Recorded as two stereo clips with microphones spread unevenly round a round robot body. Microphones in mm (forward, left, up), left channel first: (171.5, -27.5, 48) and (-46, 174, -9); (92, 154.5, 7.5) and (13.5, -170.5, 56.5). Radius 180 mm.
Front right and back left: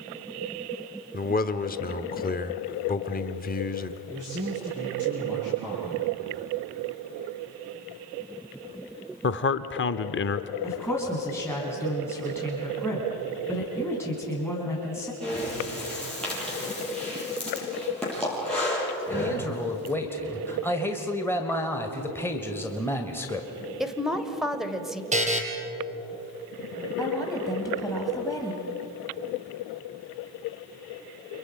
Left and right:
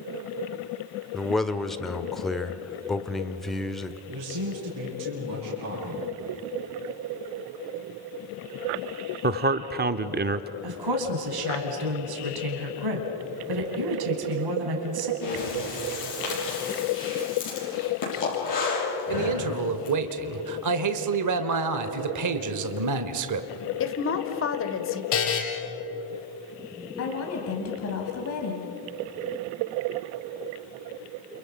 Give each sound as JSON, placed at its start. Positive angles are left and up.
{"t": 1.1, "sound": "a man speaking", "azimuth_deg": 5, "distance_m": 1.3}
{"t": 4.1, "sound": "a man speaking", "azimuth_deg": -150, "distance_m": 6.0}
{"t": 9.2, "sound": "a man speaking", "azimuth_deg": -60, "distance_m": 0.9}
{"t": 10.6, "sound": "a woman speaking", "azimuth_deg": -130, "distance_m": 4.0}
{"t": 15.2, "sound": "breathing", "azimuth_deg": 45, "distance_m": 9.5}
{"t": 19.1, "sound": "a man speaking", "azimuth_deg": -135, "distance_m": 1.4}
{"t": 23.8, "sound": "a woman speaking", "azimuth_deg": 60, "distance_m": 1.9}
{"t": 25.1, "sound": "a buzzer", "azimuth_deg": 70, "distance_m": 3.5}
{"t": 27.0, "sound": "a woman speaking", "azimuth_deg": 40, "distance_m": 3.0}